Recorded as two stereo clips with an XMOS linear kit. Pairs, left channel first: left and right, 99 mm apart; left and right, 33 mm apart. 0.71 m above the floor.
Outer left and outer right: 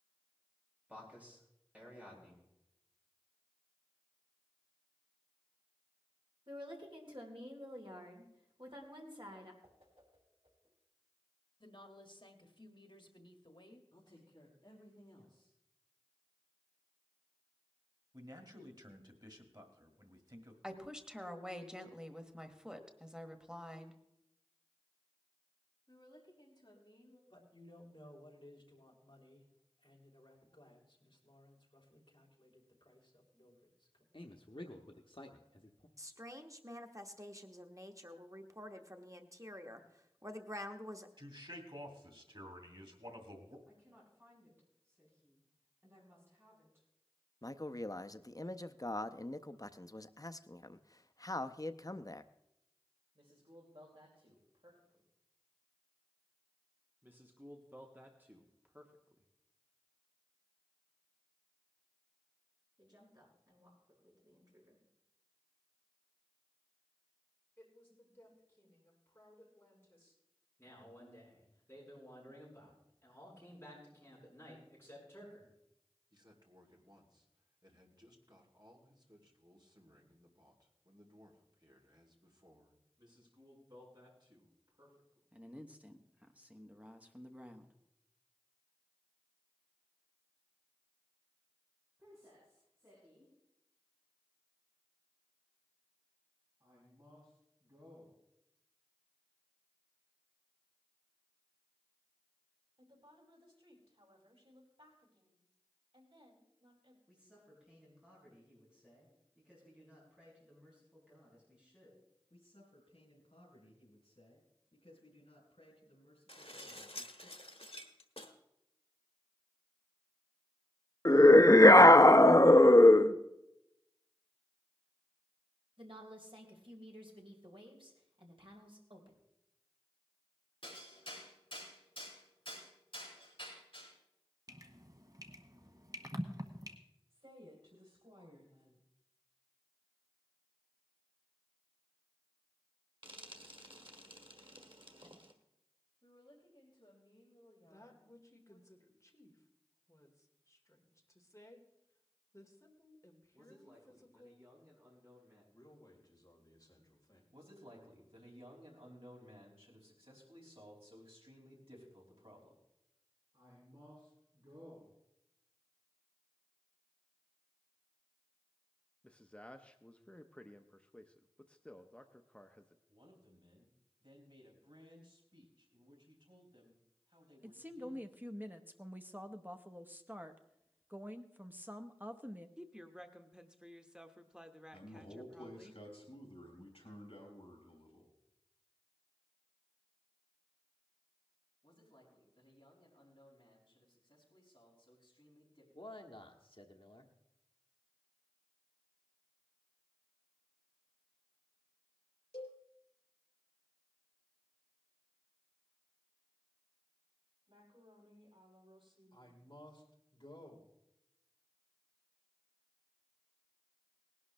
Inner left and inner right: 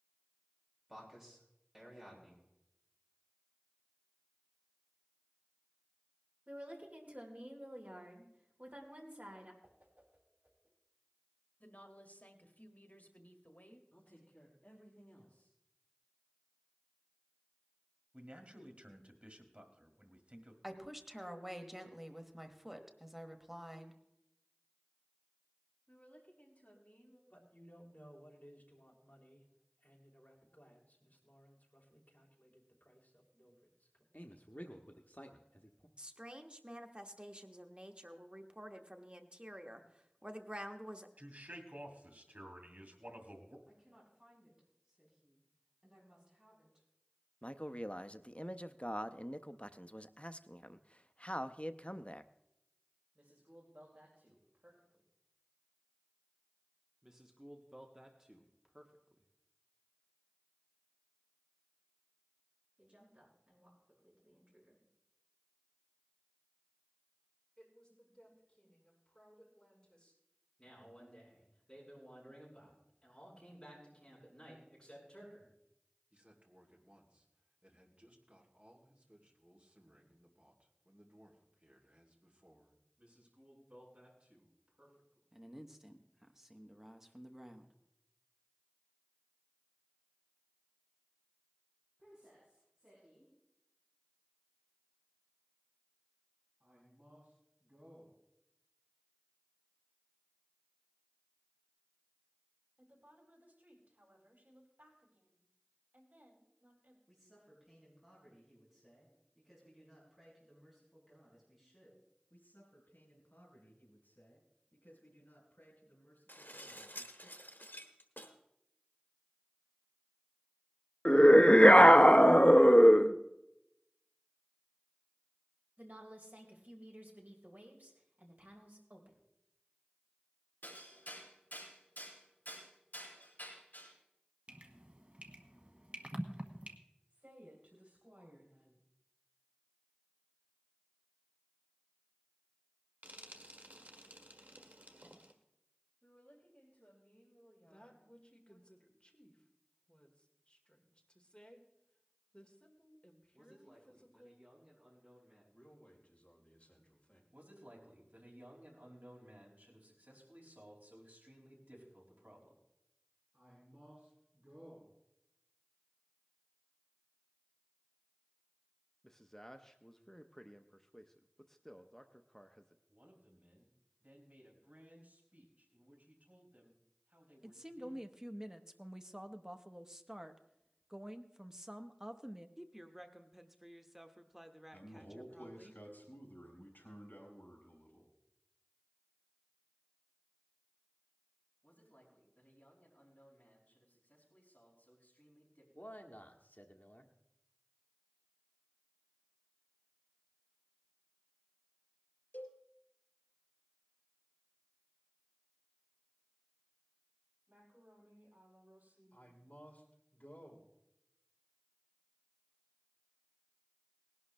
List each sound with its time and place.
0.9 s a man speaking: 15° right (ahead or behind), 5 m
6.5 s a woman speaking: 60° right (ahead or behind), 3 m
9.6 s a whoosh: 80° right, 3.5 m
11.6 s a woman speaking: 55° left (ahead or behind), 1.6 m
13.9 s a man speaking: 45° left (ahead or behind), 2.5 m
18.1 s a man speaking: 45° right (ahead or behind), 1.7 m
20.6 s a woman speaking: 5° right (ahead or behind), 1.2 m
25.9 s a woman speaking: 45° left (ahead or behind), 4.5 m
27.3 s a man speaking: 55° left (ahead or behind), 3.5 m
34.1 s a man speaking: 60° left (ahead or behind), 0.8 m
36.0 s a woman speaking: 30° right (ahead or behind), 1.0 m
41.2 s a man speaking: 55° right (ahead or behind), 2.5 m
43.7 s a woman speaking: 25° right (ahead or behind), 7 m
47.4 s a man speaking: 35° left (ahead or behind), 0.5 m
53.1 s a man speaking: 70° right (ahead or behind), 3 m
57.0 s a man speaking: 20° right (ahead or behind), 1.2 m
62.8 s a woman speaking: 45° right (ahead or behind), 8 m
67.6 s a woman speaking: 20° left (ahead or behind), 8 m
70.6 s a man speaking: 25° left (ahead or behind), 7.5 m
76.1 s a man speaking: 50° right (ahead or behind), 2.5 m
83.0 s a man speaking: 50° right (ahead or behind), 9 m
85.3 s a man speaking: 15° right (ahead or behind), 1.0 m
92.0 s a woman speaking: 30° right (ahead or behind), 7 m
96.6 s a man speaking: 45° right (ahead or behind), 5 m
102.8 s a woman speaking: 80° right, 5 m
107.1 s a man speaking: 15° right (ahead or behind), 5.5 m
112.3 s a man speaking: 75° left (ahead or behind), 3.5 m
116.3 s dishes clattering: 80° left, 1.2 m
121.0 s a scream: 35° left (ahead or behind), 0.6 m
125.8 s a woman speaking: 60° right (ahead or behind), 3 m
130.6 s hammering: 55° left (ahead or behind), 4.5 m
134.5 s dripping: 40° right (ahead or behind), 1.0 m
137.1 s a woman speaking: 65° right (ahead or behind), 3 m
143.0 s frying: 60° right (ahead or behind), 1.4 m
146.0 s a woman speaking: 50° left (ahead or behind), 3 m
147.6 s a woman speaking: 30° left (ahead or behind), 2 m
153.3 s a man speaking: 30° right (ahead or behind), 6.5 m
155.5 s a man speaking: 35° left (ahead or behind), 3.5 m
157.3 s a man speaking: 80° right, 5 m
163.3 s a man speaking: 55° right (ahead or behind), 9.5 m
169.0 s a man speaking: 10° left (ahead or behind), 0.6 m
172.9 s a man speaking: 70° right (ahead or behind), 4 m
177.4 s a woman speaking: 20° right (ahead or behind), 0.7 m
182.6 s a woman speaking: 10° right (ahead or behind), 1.0 m
184.7 s a man speaking: 70° left (ahead or behind), 5 m
191.6 s a man speaking: 50° left (ahead or behind), 5 m
195.8 s a man speaking: 65° left (ahead or behind), 1.4 m
202.3 s a cowbell: 70° left (ahead or behind), 3.5 m
207.5 s a woman speaking: 65° right (ahead or behind), 5.5 m
209.1 s a man speaking: 50° left (ahead or behind), 3 m